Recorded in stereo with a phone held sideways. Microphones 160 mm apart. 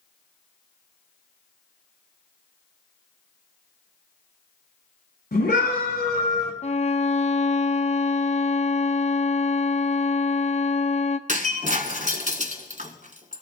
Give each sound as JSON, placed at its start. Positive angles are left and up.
{"t": 5.3, "sound": "a scream", "side_deg": 85, "distance_m": 6.5}
{"t": 6.6, "sound": "a violin", "side_deg": 45, "distance_m": 0.6}
{"t": 11.3, "sound": "breaking glass", "side_deg": -50, "distance_m": 1.6}